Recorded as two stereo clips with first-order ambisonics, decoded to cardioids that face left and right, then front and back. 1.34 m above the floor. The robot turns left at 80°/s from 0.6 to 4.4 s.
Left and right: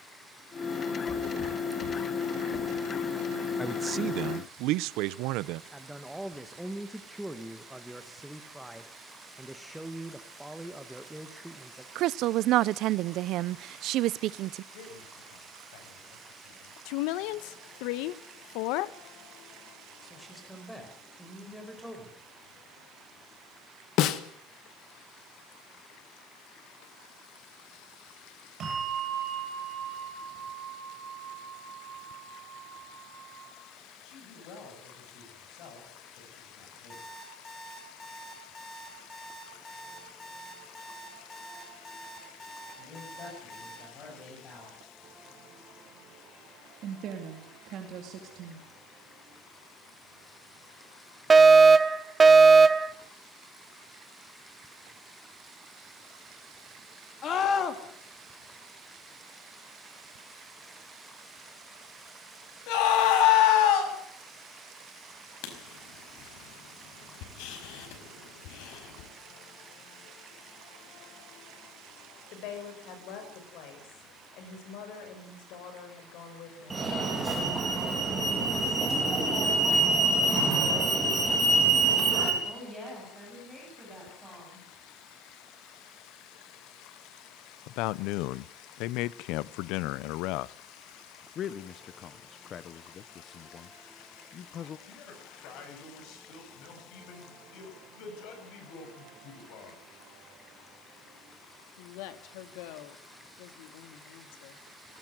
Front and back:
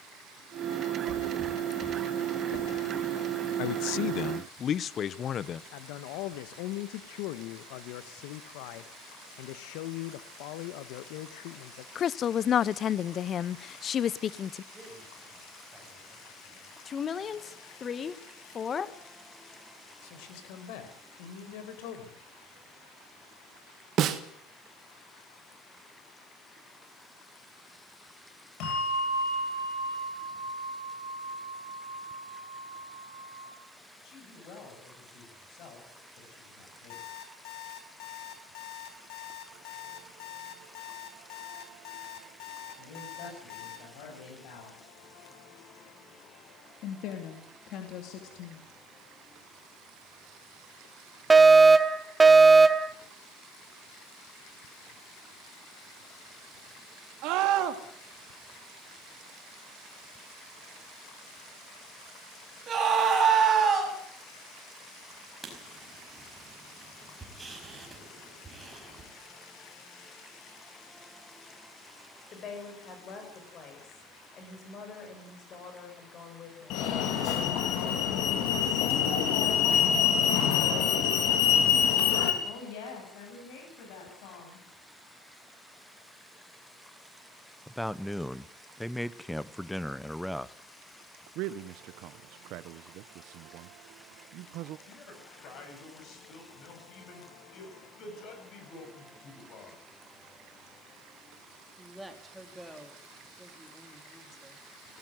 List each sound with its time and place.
1.1 s a thud: 170° left, 5.5 m; by 3.1 s 10° left, 5.5 m
3.6 s a man speaking: 5° left, 0.6 m; by 5.6 s 60° right, 0.6 m
5.7 s a man speaking: 5° right, 1.1 m
11.9 s a woman speaking: 55° right, 0.6 m
14.7 s a man speaking: 95° left, 8 m
16.9 s a woman speaking: 70° left, 0.9 m
20.0 s a man speaking: straight ahead, 4.5 m
24.0 s a snare drum: 130° left, 1.5 m
28.6 s a bell: 30° right, 9.5 m
34.0 s a man speaking: 50° left, 9 m
36.9 s an alarm clock: 10° left, 5.5 m
42.8 s a man speaking: 30° left, 9.5 m
46.8 s a woman speaking: 40° right, 2.5 m
51.3 s a fire alarm: 125° right, 0.7 m
57.2 s a scream: 150° left, 3 m
62.7 s a scream: 115° left, 8 m
65.4 s writing: 100° left, 5.5 m
72.3 s a woman speaking: 60° left, 7.5 m
76.7 s a fire alarm: 15° right, 4 m
82.4 s a woman speaking: 5° right, 9.5 m
87.7 s a man speaking: 90° left, 0.6 m
91.3 s a man speaking: 150° left, 0.8 m
94.9 s a man speaking: 55° left, 8 m
101.8 s a woman speaking: 95° left, 2.5 m